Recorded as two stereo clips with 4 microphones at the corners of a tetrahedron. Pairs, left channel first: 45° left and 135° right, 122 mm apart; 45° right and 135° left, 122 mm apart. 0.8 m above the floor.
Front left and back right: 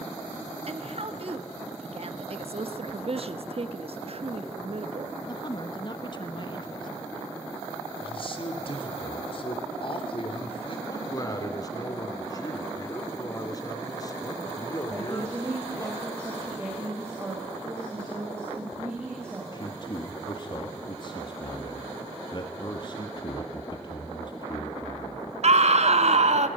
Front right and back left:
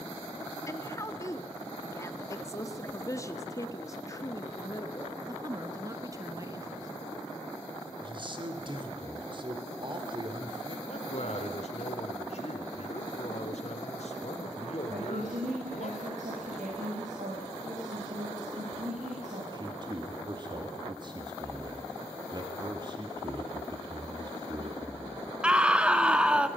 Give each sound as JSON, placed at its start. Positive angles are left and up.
{"t": 0.7, "sound": "a woman speaking", "azimuth_deg": -105, "distance_m": 1.8}
{"t": 2.5, "sound": "a woman speaking", "azimuth_deg": -105, "distance_m": 1.5}
{"t": 5.3, "sound": "a woman speaking", "azimuth_deg": 80, "distance_m": 1.3}
{"t": 8.0, "sound": "a man speaking", "azimuth_deg": 90, "distance_m": 3.0}
{"t": 10.9, "sound": "a man speaking", "azimuth_deg": -15, "distance_m": 2.5}
{"t": 14.9, "sound": "a woman speaking", "azimuth_deg": 155, "distance_m": 5.5}
{"t": 19.5, "sound": "a man speaking", "azimuth_deg": 90, "distance_m": 1.9}
{"t": 25.4, "sound": "a scream", "azimuth_deg": -145, "distance_m": 1.7}